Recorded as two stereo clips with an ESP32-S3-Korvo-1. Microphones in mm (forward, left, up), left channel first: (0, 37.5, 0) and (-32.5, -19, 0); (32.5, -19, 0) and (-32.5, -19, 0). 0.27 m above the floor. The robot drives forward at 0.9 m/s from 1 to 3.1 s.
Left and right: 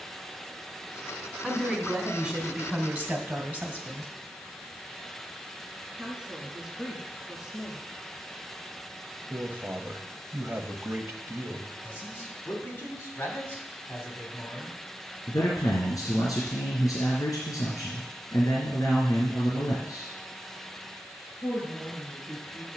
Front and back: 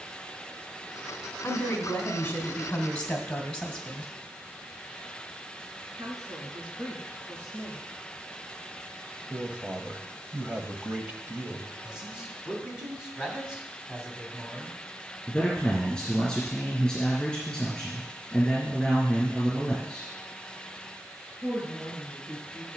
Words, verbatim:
I'm very glad he shouldn't become your stepdaughter's husband. Counsel is brief or small. Poor father, you have a great deal. Pussies, wood pigeons, rabbits, hazarded Moore. The better plan is to ascertain his average consumption and then allow him a little less. Poor man,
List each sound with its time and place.
1.4 s a woman speaking: 35° right, 2.5 m; by 4.1 s 75° right, 1.9 m
6.0 s a woman speaking: 160° left, 3 m
9.3 s a man speaking: 130° right, 1.0 m
11.8 s a man speaking: 105° left, 2.5 m
15.3 s a man speaking: 85° left, 3.5 m
21.4 s a woman speaking: 105° left, 5.5 m